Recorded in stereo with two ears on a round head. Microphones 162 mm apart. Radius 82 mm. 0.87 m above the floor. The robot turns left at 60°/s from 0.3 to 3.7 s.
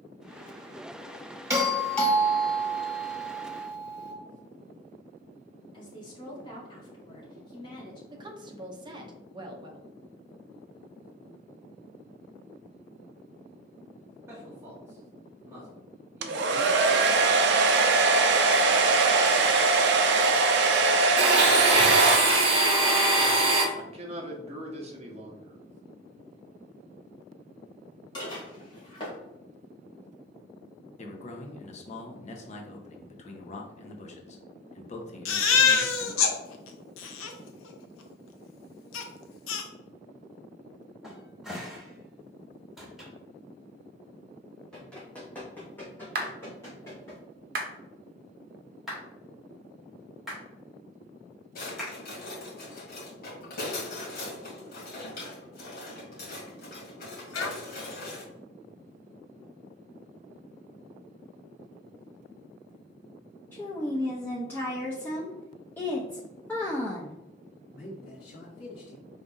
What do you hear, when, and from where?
1.5 s a doorbell: 160° right, 1.6 m; by 4.1 s 70° left, 1.6 m
5.7 s a woman speaking: 25° left (ahead or behind), 2 m
8.1 s a woman speaking: 25° right (ahead or behind), 0.8 m
14.3 s a man speaking: 15° right (ahead or behind), 1.4 m
16.2 s a hair dryer: 70° right (ahead or behind), 0.5 m
21.2 s a blender: 35° right (ahead or behind), 1.0 m
23.8 s a man speaking: 35° right (ahead or behind), 1.1 m
28.1 s dishes clattering: 30° left (ahead or behind), 2 m
31.0 s a man speaking: 40° left (ahead or behind), 0.8 m
35.2 s a baby crying: 80° left, 0.7 m
41.0 s a cupboard door: centre (ahead or behind), 0.8 m
44.7 s running footsteps: 5° left (ahead or behind), 2 m; by 47.1 s 15° left (ahead or behind), 3 m
46.1 s a clap: 50° right (ahead or behind), 0.8 m
48.9 s a clap: centre (ahead or behind), 2.5 m
51.5 s a drawer: 55° left (ahead or behind), 2.0 m
57.3 s a child speaking: 80° left, 0.8 m
63.5 s a woman speaking: 10° left (ahead or behind), 0.6 m
67.7 s a man speaking: 60° left (ahead or behind), 1.8 m